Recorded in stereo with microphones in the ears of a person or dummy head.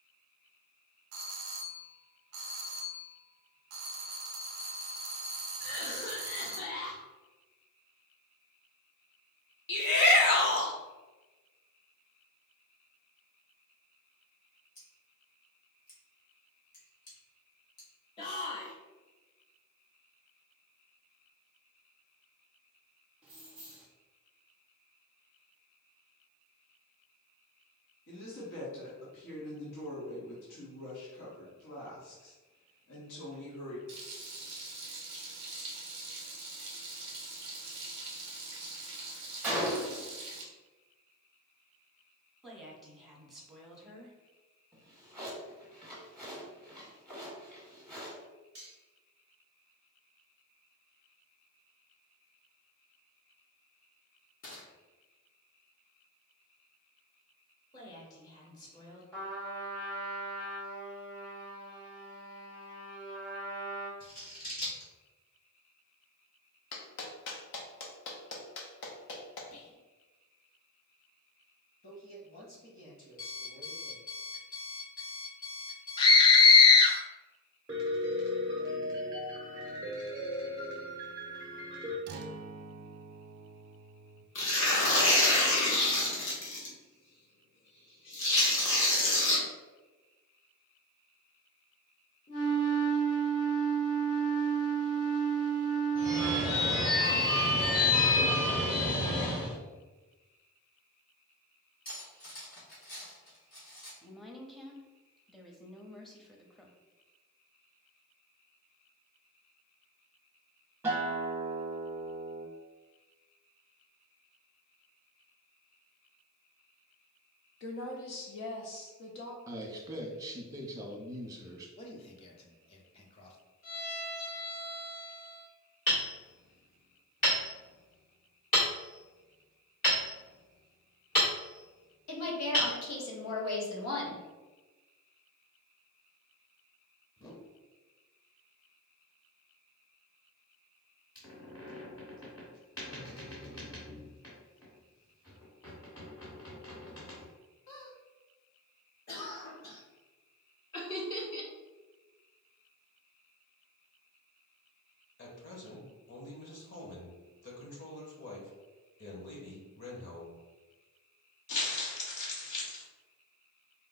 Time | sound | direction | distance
1.1 | a doorbell | 50° right (ahead or behind) | 0.7 m
5.6 | a cough | 45° left (ahead or behind) | 0.7 m
9.7 | a shout | 55° left (ahead or behind) | 0.8 m
14.8 | scissors | 50° left (ahead or behind) | 1.9 m
18.2 | a shout | 30° left (ahead or behind) | 0.8 m
23.2 | keys jangling | 5° right (ahead or behind) | 0.6 m
28.1 | a woman speaking | 75° left (ahead or behind) | 1.4 m
33.9 | a running tap | 15° right (ahead or behind) | 0.7 m
39.4 | a gunshot | 10° right (ahead or behind) | 0.9 m
42.4 | a woman speaking | centre (ahead or behind) | 1.1 m
44.7 | a drawer | 5° left (ahead or behind) | 1.6 m
48.5 | cutlery clinking | 15° right (ahead or behind) | 1.0 m
54.4 | crushing | 45° left (ahead or behind) | 0.8 m
57.7 | a woman speaking | 25° left (ahead or behind) | 1.1 m
59.1 | a trumpet | 10° left (ahead or behind) | 0.9 m
64.0 | scissors | 50° left (ahead or behind) | 1.4 m
66.7 | a clap | 65° left (ahead or behind) | 0.9 m
69.5 | whispering | 40° left (ahead or behind) | 0.6 m
71.8 | a man speaking | 60° left (ahead or behind) | 1.9 m
73.2 | an alarm clock | 60° left (ahead or behind) | 1.8 m
76.0 | a scream | 25° left (ahead or behind) | 0.9 m
77.7 | a piano | 10° right (ahead or behind) | 0.7 m
82.1 | a guitar | 65° right (ahead or behind) | 0.5 m
84.3 | tearing paper | 70° left (ahead or behind) | 1.4 m
88.4 | cutlery clinking | 55° left (ahead or behind) | 1.9 m
92.3 | a flute | 45° left (ahead or behind) | 1.3 m
96.0 | a phone ringing | 15° left (ahead or behind) | 0.9 m
101.8 | cutlery clinking | 50° left (ahead or behind) | 1.3 m
104.0 | a woman speaking | 5° left (ahead or behind) | 0.6 m
110.8 | a guitar | 15° right (ahead or behind) | 0.9 m
117.6 | a woman speaking | 65° left (ahead or behind) | 0.7 m
119.5 | a man speaking | 20° right (ahead or behind) | 0.8 m
121.8 | a man speaking | 35° left (ahead or behind) | 0.9 m
123.6 | a violin | 85° left | 1.9 m
125.9 | hammering | 20° left (ahead or behind) | 1.3 m
132.1 | a woman speaking | 85° left | 1.3 m
137.2 | a whoosh | 20° left (ahead or behind) | 0.6 m
141.2 | a squeak | 15° left (ahead or behind) | 1.7 m
147.7 | a squeak | 20° left (ahead or behind) | 0.6 m
149.1 | a cough | 55° left (ahead or behind) | 1.4 m
150.7 | laughter | 25° left (ahead or behind) | 0.9 m
155.2 | a man speaking | 60° left (ahead or behind) | 1.3 m
161.5 | crumpling | 70° left (ahead or behind) | 1.3 m